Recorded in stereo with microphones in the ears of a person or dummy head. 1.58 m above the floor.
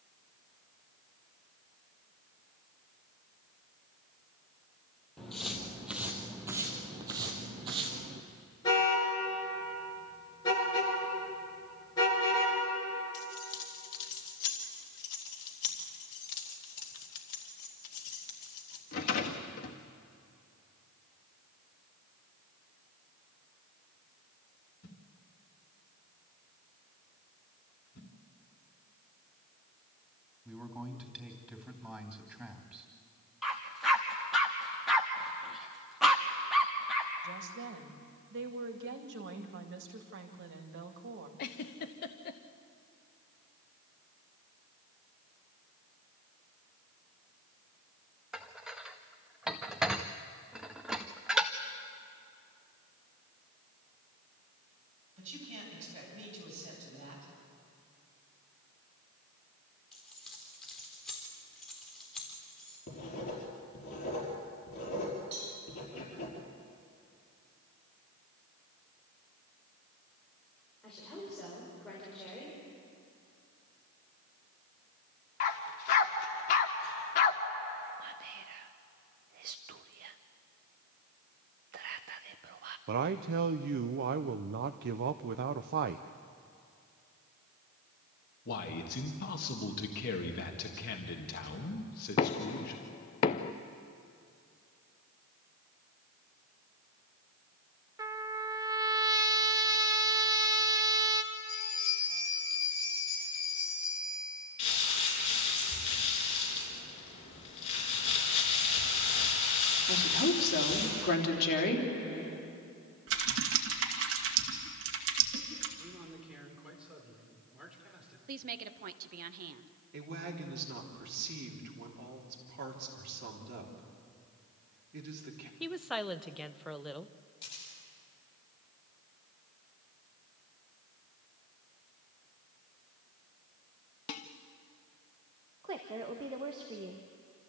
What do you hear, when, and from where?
5.2 s footsteps: 5° left (ahead or behind), 3 m; by 8.2 s 35° right (ahead or behind), 3 m
8.6 s a car horn: 20° left (ahead or behind), 9 m
13.1 s keys jangling: 55° left (ahead or behind), 2 m
18.9 s a rattle: 55° left (ahead or behind), 1.5 m
24.8 s a whoosh: 55° left (ahead or behind), 2.5 m
30.4 s a man speaking: centre (ahead or behind), 2.5 m
33.4 s a dog barking: centre (ahead or behind), 1.1 m
37.2 s a woman speaking: 60° right (ahead or behind), 2 m
41.4 s a giggle: 50° left (ahead or behind), 1.0 m
48.3 s dishes clattering: centre (ahead or behind), 0.5 m
55.2 s a man speaking: 40° right (ahead or behind), 8.5 m
59.9 s keys jangling: centre (ahead or behind), 4 m
62.9 s writing: 45° left (ahead or behind), 5 m
65.3 s a cowbell: 40° right (ahead or behind), 9.5 m
70.8 s a woman speaking: 5° left (ahead or behind), 5.5 m
75.4 s a dog barking: 50° left (ahead or behind), 1.7 m
78.0 s whispering: 45° right (ahead or behind), 0.7 m
82.9 s a man speaking: 50° right (ahead or behind), 0.6 m
88.5 s a man speaking: 55° left (ahead or behind), 1.6 m
92.2 s knocking: 30° left (ahead or behind), 0.5 m
98.0 s a trumpet: 20° right (ahead or behind), 0.9 m
101.3 s a bell: 25° left (ahead or behind), 8.5 m
104.6 s crumpling: 35° left (ahead or behind), 5 m
109.9 s a woman speaking: 55° left (ahead or behind), 3.5 m
113.1 s typing on a keyboard: 80° right, 2 m
115.8 s a man speaking: 5° right (ahead or behind), 4.5 m
118.3 s a woman speaking: 50° right (ahead or behind), 0.9 m
119.9 s a man speaking: 60° right (ahead or behind), 3 m
125.6 s a woman speaking: centre (ahead or behind), 0.8 m
127.4 s a camera shutter: 30° left (ahead or behind), 9 m
134.1 s dishes clattering: 30° left (ahead or behind), 0.9 m
135.6 s a woman speaking: 30° right (ahead or behind), 1.4 m